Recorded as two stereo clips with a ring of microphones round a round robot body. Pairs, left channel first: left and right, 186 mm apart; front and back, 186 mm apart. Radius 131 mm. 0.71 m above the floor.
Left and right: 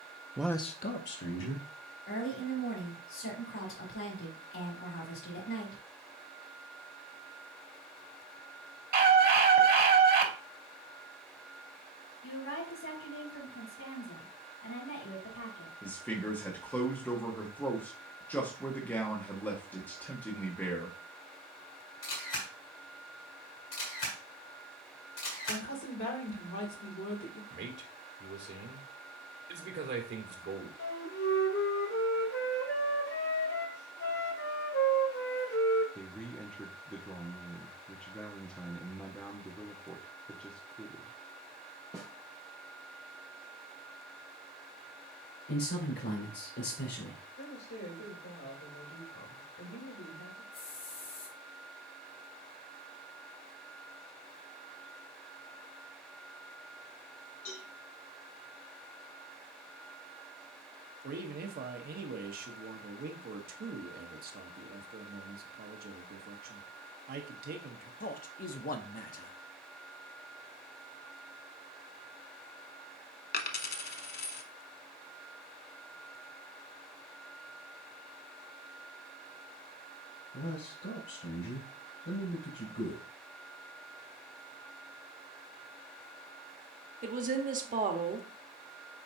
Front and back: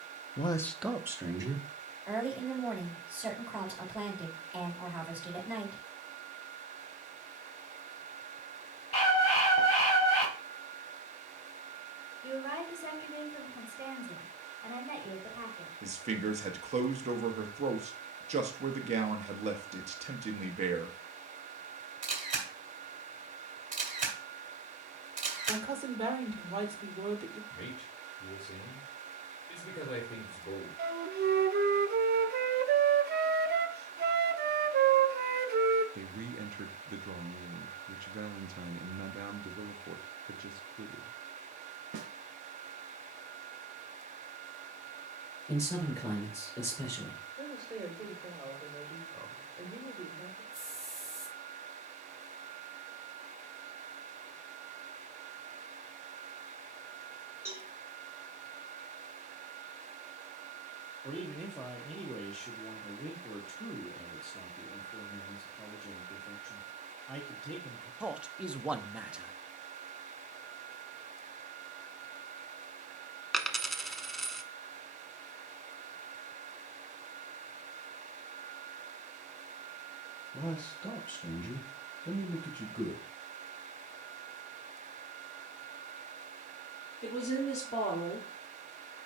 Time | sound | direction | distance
0.4 | a man speaking | 15° right | 0.5 m
2.1 | a woman speaking | 100° left | 3 m
8.9 | a scream | 60° right | 2 m
12.2 | a woman speaking | 105° left | 3 m
15.8 | a man speaking | 165° left | 1.1 m
22.0 | a camera shutter | 130° left | 1.8 m
25.5 | a woman speaking | 125° left | 2.0 m
27.5 | a man speaking | 70° right | 1.9 m
30.8 | a flute | 145° left | 0.7 m
36.0 | a man speaking | 175° left | 0.7 m
41.9 | a snare drum | 170° right | 0.7 m
45.5 | a man speaking | 75° left | 3.5 m
47.4 | a woman speaking | 115° left | 2.5 m
50.5 | a hiss | 85° left | 3.5 m
57.5 | a cowbell | 105° left | 3.5 m
61.0 | a man speaking | 85° right | 1.1 m
68.0 | a man speaking | 100° left | 0.7 m
73.3 | a dropped coin | 90° left | 0.8 m
80.3 | a man speaking | 75° left | 3.5 m
87.0 | a woman speaking | 55° right | 1.4 m